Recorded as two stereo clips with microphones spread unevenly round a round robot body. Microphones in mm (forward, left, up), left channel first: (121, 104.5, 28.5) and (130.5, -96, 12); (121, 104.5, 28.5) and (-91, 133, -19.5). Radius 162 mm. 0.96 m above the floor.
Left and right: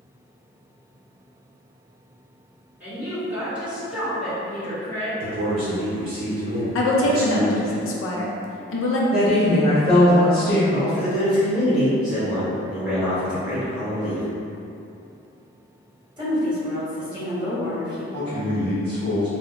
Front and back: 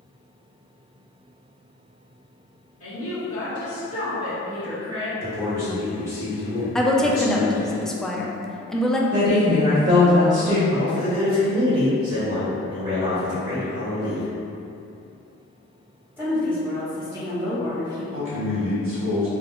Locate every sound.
2.8 s a woman speaking: 15° right, 1.3 m; by 5.1 s 170° left, 0.9 m
5.2 s a man speaking: 105° right, 0.6 m
6.8 s a woman speaking: 85° left, 0.5 m
9.1 s a woman speaking: 135° left, 0.6 m
10.7 s a man speaking: 165° right, 1.5 m
16.2 s a woman speaking: 130° right, 0.9 m
18.1 s a man speaking: 160° left, 0.9 m